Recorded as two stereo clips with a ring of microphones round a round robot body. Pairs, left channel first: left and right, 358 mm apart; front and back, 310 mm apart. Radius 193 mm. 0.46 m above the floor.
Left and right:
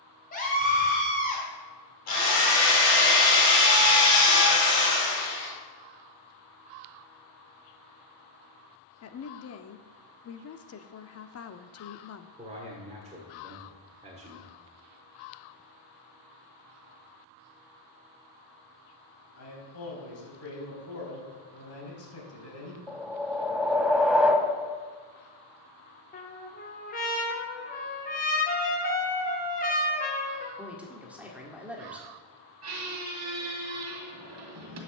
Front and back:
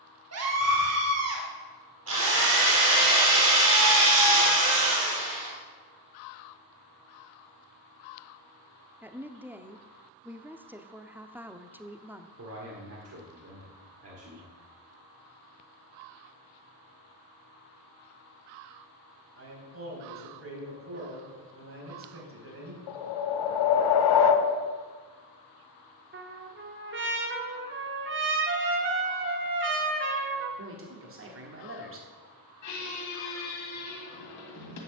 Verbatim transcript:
At midday, we rested for a half hour to eat lunch. For I am naturally grumpy, as you know. I am always afraid of a quarrel when I am expected at any point. We didn't get ciphering by letters.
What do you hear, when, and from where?
0.3 s a scream: 155° left, 1.7 m
2.1 s a drill: 140° left, 5.5 m
9.0 s a woman speaking: 100° left, 0.8 m
12.4 s a man speaking: 160° right, 1.7 m
19.4 s a man speaking: 135° left, 4.5 m
22.9 s a whoosh: straight ahead, 0.9 m
26.1 s a trumpet: 145° left, 1.8 m
30.6 s a man speaking: 175° right, 1.6 m
32.6 s a squeak: 40° right, 2 m